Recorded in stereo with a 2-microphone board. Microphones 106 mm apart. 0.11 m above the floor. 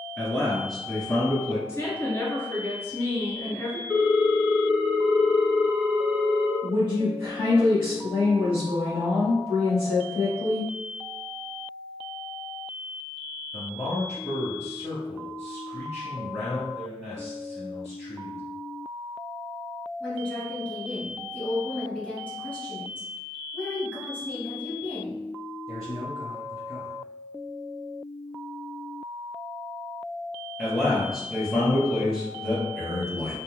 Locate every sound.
0.2 s a man speaking: 5° left (ahead or behind), 1.4 m
1.7 s a woman speaking: 25° left (ahead or behind), 1.2 m
3.9 s a ringtone: 5° right (ahead or behind), 0.7 m
6.6 s a woman speaking: 15° right (ahead or behind), 1.8 m
13.5 s a man speaking: centre (ahead or behind), 1.3 m
20.0 s a woman speaking: 10° left (ahead or behind), 1.7 m
25.7 s a man speaking: 5° right (ahead or behind), 1.2 m
30.6 s a man speaking: centre (ahead or behind), 1.8 m